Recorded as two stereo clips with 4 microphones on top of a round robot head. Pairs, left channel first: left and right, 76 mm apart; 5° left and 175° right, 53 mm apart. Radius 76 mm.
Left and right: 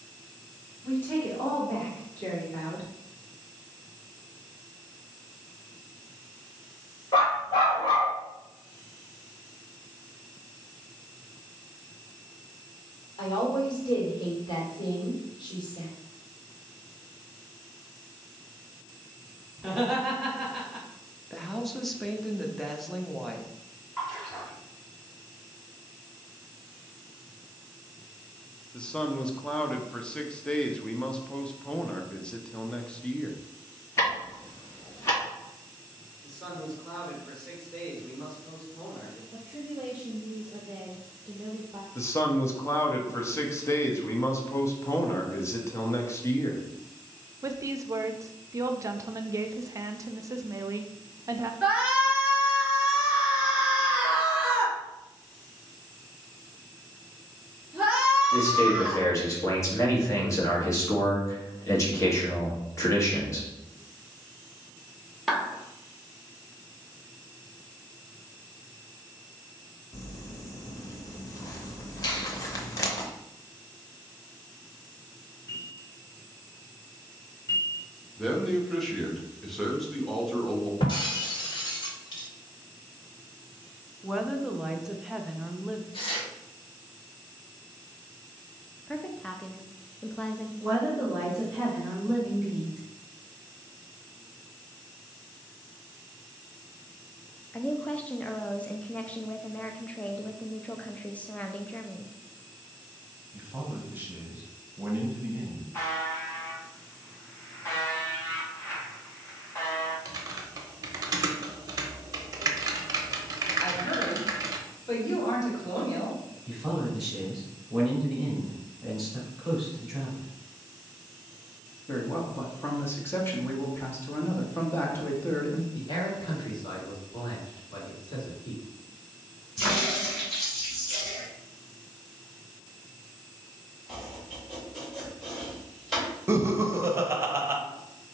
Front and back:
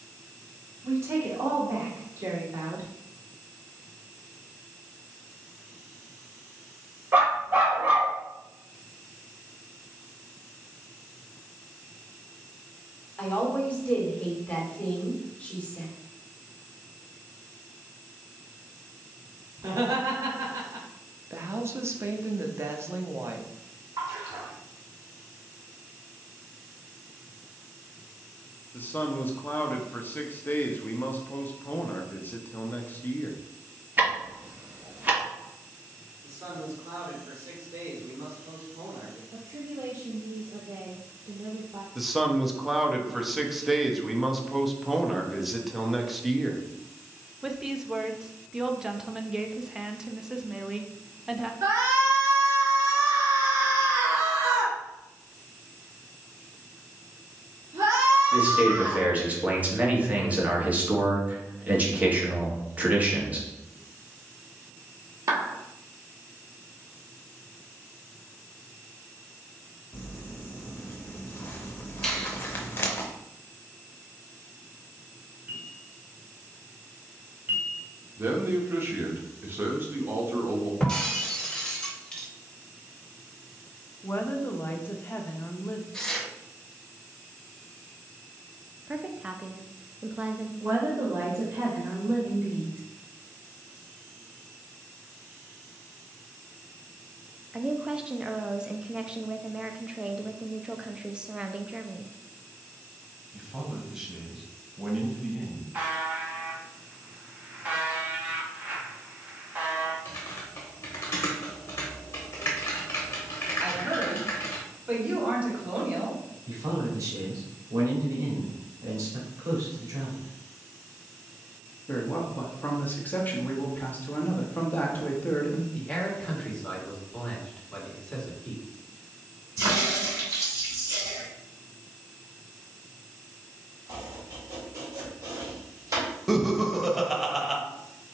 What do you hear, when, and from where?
0.8 s a woman speaking: 155° left, 1.7 m
7.1 s a dog barking: 130° left, 1.5 m
13.2 s a woman speaking: 70° left, 1.9 m
19.6 s laughter: straight behind, 1.7 m
21.3 s a woman speaking: 175° left, 0.8 m
24.0 s a splash: 170° left, 2.5 m
28.7 s a man speaking: 20° left, 0.6 m
34.0 s ticking: 140° left, 1.8 m
36.2 s a man speaking: 170° left, 2 m
39.3 s a woman speaking: 155° right, 0.7 m
42.0 s a man speaking: 100° left, 1.0 m
47.4 s a woman speaking: 95° right, 0.5 m
51.6 s a shout: 165° right, 2.5 m
58.3 s a man speaking: 130° left, 1.7 m
65.3 s a clap: straight behind, 1.0 m
69.9 s crumpling: 50° left, 0.6 m
72.0 s a finger snap: 90° left, 1.5 m
75.5 s a bell: 140° left, 2.0 m
78.2 s a man speaking: 175° left, 1.2 m
80.8 s breaking glass: 80° left, 1.7 m
84.0 s a woman speaking: 5° right, 0.8 m
85.9 s tearing paper: 85° left, 1.3 m
88.9 s a woman speaking: 150° left, 0.5 m
90.6 s a woman speaking: 175° right, 1.6 m
97.5 s a woman speaking: 135° left, 0.5 m
103.3 s a man speaking: 100° right, 1.1 m
105.7 s a buzzer: 135° left, 1.6 m
110.0 s typing on a keyboard: 45° right, 0.6 m
113.6 s a woman speaking: 125° left, 2.5 m
116.5 s a man speaking: straight behind, 1.8 m
121.9 s a man speaking: 45° left, 1.2 m
125.7 s a man speaking: 80° left, 1.8 m
129.6 s a crack: 175° left, 2.5 m
133.9 s chopping: 170° left, 2.5 m
136.3 s laughter: 85° right, 0.8 m